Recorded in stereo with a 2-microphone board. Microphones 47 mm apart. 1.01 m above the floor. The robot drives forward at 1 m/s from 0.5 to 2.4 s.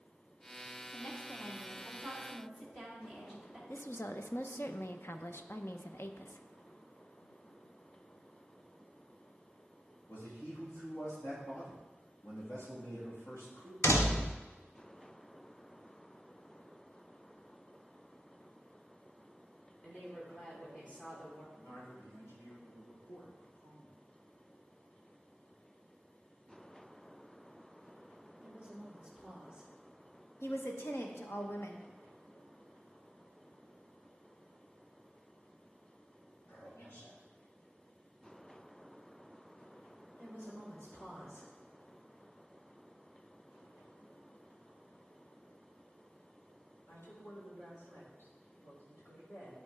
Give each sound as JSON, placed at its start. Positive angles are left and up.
{"t": 0.9, "sound": "a woman speaking", "side_deg": 30, "distance_m": 1.2}
{"t": 3.7, "sound": "a woman speaking", "side_deg": 55, "distance_m": 0.5}
{"t": 10.1, "sound": "a man speaking", "side_deg": 65, "distance_m": 2.0}
{"t": 13.8, "sound": "a door slam", "side_deg": 65, "distance_m": 0.6}
{"t": 19.8, "sound": "a woman speaking", "side_deg": 30, "distance_m": 3.0}
{"t": 21.6, "sound": "a man speaking", "side_deg": 70, "distance_m": 2.5}
{"t": 28.4, "sound": "a woman speaking", "side_deg": -15, "distance_m": 2.0}
{"t": 30.4, "sound": "a woman speaking", "side_deg": 60, "distance_m": 0.9}
{"t": 36.4, "sound": "a man speaking", "side_deg": 55, "distance_m": 2.5}
{"t": 40.2, "sound": "a woman speaking", "side_deg": 75, "distance_m": 3.0}
{"t": 46.9, "sound": "a woman speaking", "side_deg": 60, "distance_m": 3.0}